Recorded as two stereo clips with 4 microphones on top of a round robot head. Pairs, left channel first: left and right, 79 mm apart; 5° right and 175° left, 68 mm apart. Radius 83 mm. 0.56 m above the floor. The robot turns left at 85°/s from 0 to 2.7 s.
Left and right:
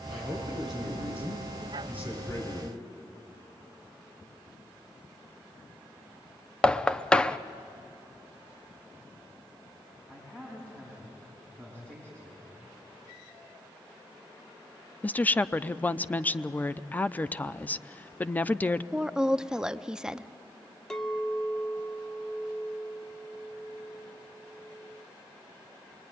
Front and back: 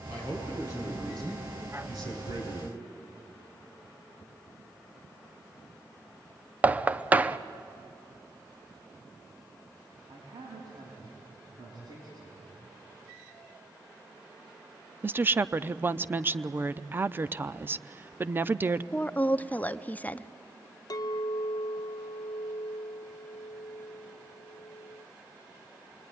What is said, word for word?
I hope there is no reason, he said gravely. Mister Shepherd had once mentioned the word advertise, but never dared. Poor old fellow, he said.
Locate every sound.
0.1 s a man speaking: straight ahead, 9.5 m; by 2.7 s 135° left, 9.5 m
6.6 s knocking: 150° left, 0.8 m
10.1 s a man speaking: 165° left, 6 m
15.0 s a woman speaking: 145° left, 0.7 m
18.9 s a woman speaking: 20° right, 0.6 m
20.9 s a clink: 5° left, 0.9 m